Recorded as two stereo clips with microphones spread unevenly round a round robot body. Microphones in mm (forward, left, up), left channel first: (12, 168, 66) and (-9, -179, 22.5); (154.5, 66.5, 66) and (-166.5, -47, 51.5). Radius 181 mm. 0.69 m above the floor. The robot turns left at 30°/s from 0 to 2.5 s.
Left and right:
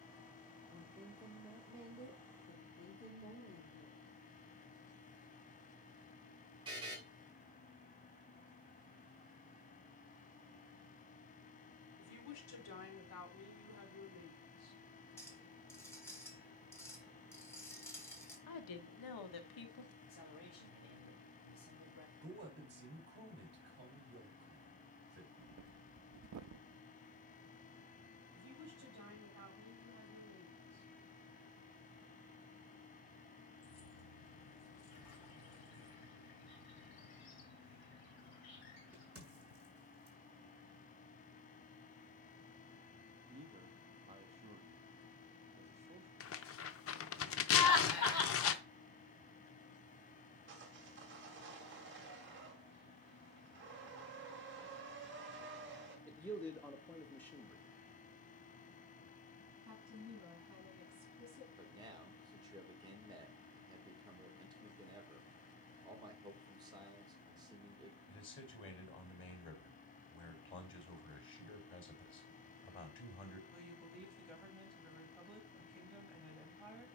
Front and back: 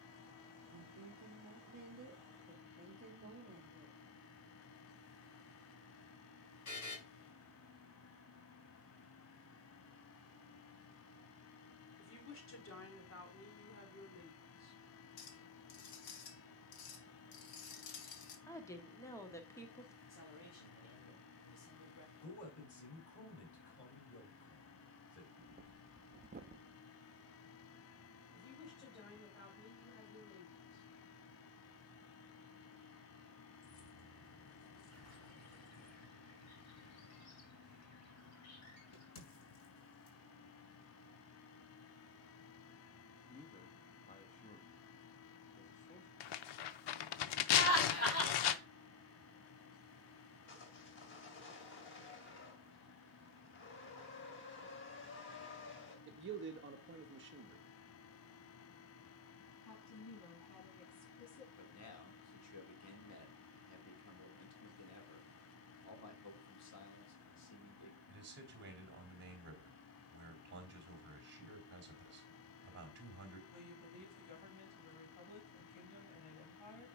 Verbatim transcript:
intentamente in che momento if you wish to dine without me, you have your leavings. I didn't know that people acceleration had ended. Wo er beziehungskommt, kann Joko. If you wish to dine without me, you have your leavings. Neither, I assure you, was a social. Yielded on a point of machinery. Captain Nemo had an explicit... But now, since you have again met, have become more intimate than ever, all my hope from science and seeming ignorance... It is situated on the main river, where it plunges over a sheer precipice, about two hundred... Will you believe the government of a republic, a kingdom, and an empire?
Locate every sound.
0.7 s a woman speaking: 160° right, 1.7 m; by 4.0 s 145° left, 1.7 m
6.7 s a buzzer: 20° right, 6 m
12.0 s a woman speaking: 70° left, 3 m
15.2 s a clink: straight ahead, 1.6 m
18.5 s a woman speaking: 100° left, 1.6 m
20.0 s a man speaking: 60° left, 2.5 m
22.2 s a man speaking: 35° right, 3.5 m
25.4 s breathing: 105° right, 0.6 m
28.3 s a woman speaking: 40° right, 4 m
33.6 s keys jangling: 70° left, 1.7 m
34.9 s a bird: 60° left, 3.5 m
38.9 s a crack: 5° right, 6.5 m
43.3 s a man speaking: 40° right, 1.2 m
46.2 s tearing paper: 35° left, 0.7 m
47.5 s laughter: 65° left, 3 m
50.5 s sawing: 35° right, 2 m
56.1 s a man speaking: 175° left, 0.9 m
59.6 s a woman speaking: 15° right, 6 m
61.6 s a man speaking: 20° right, 2.5 m
68.1 s a man speaking: 145° left, 3 m
73.5 s a woman speaking: straight ahead, 3.5 m